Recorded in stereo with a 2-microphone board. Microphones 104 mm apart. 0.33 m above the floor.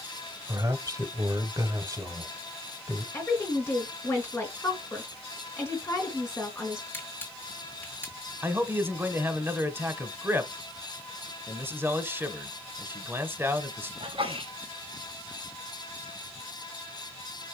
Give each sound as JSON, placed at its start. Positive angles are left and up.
{"t": 0.5, "sound": "a man speaking", "side_deg": -35, "distance_m": 1.0}
{"t": 3.1, "sound": "a woman speaking", "side_deg": 25, "distance_m": 3.5}
{"t": 6.9, "sound": "a camera shutter", "side_deg": 20, "distance_m": 2.0}
{"t": 8.4, "sound": "a man speaking", "side_deg": -20, "distance_m": 1.1}
{"t": 14.0, "sound": "a sneeze", "side_deg": -55, "distance_m": 3.5}